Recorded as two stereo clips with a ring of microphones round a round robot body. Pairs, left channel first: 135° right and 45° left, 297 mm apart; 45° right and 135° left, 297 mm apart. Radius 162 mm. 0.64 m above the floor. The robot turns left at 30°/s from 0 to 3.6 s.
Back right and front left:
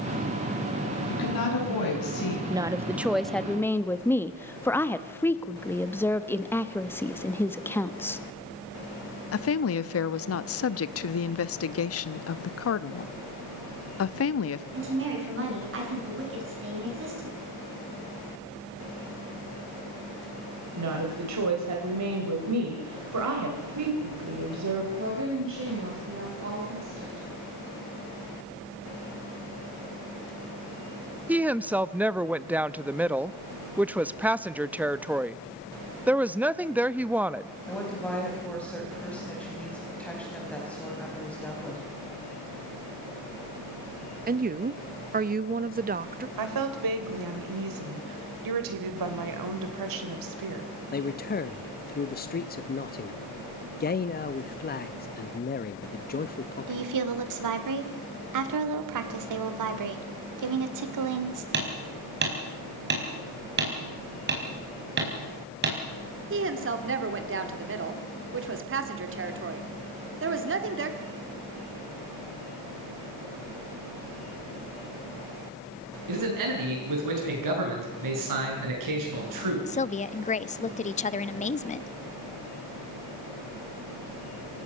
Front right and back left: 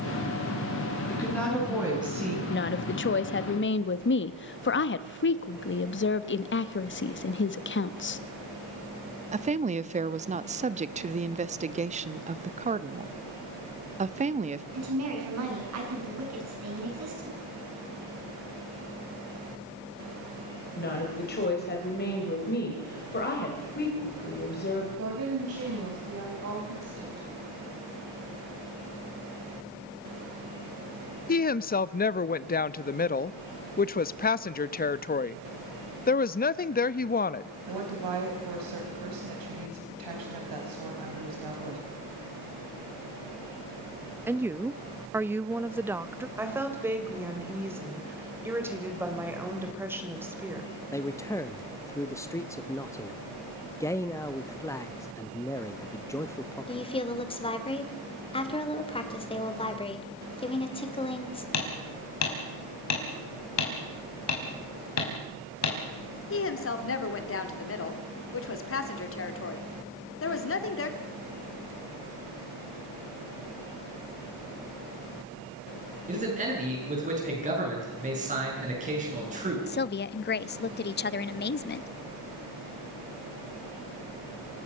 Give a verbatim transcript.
You could not avoid seeing. Not if the choice had remained with me, for I had frequently observed inaccuracies in his accounts. A family affair was not subject to the investigation of the cardinal. A family affair... And to marry for money, I think the wickedest thing in existence. Not if the choice had remained with me, for I had frequently observed rugged and shameless beyond all mistake. He himself never went down to the middle, which was passenger territory. There was nothing there he wanted. Nor to buy it for a certain person attributes attachment of that sort unreasonable. And you? Are you one of the doctor? I felt vaguely uneasy, irritated by my own depression of spirit. They returned through the streets of Nottingham, gay now with flags and merry with a joyful populace. Do you feel the lips vibrate? After a little practice they will vibrate, giving a tickling... He himself never went down to the middle, which was passenger territory. There was nothing there... It is an enemy with which a government may sign an occasional truce. Sylvia and Grace looked at each other in amazement.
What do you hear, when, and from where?
1.1 s a woman speaking: 120° right, 8 m; by 2.4 s 160° right, 8 m
2.5 s a woman speaking: 25° right, 1.0 m; by 8.2 s 55° right, 1.0 m
9.3 s a woman speaking: 165° right, 0.8 m
14.7 s a woman speaking: 95° left, 8 m
20.8 s a woman speaking: 10° left, 3.5 m
25.0 s a woman speaking: 95° left, 4 m
31.3 s a woman speaking: 35° right, 0.6 m
37.7 s a woman speaking: 140° left, 4.5 m
44.3 s a woman speaking: 60° left, 0.6 m
46.4 s a woman speaking: 50° left, 3 m
50.9 s a man speaking: 115° right, 0.7 m
56.7 s a woman speaking: 25° left, 2 m
61.5 s hammering: 10° right, 5 m
66.3 s a woman speaking: straight ahead, 2 m
76.1 s a man speaking: 70° left, 7.5 m
79.7 s a woman speaking: 80° right, 0.6 m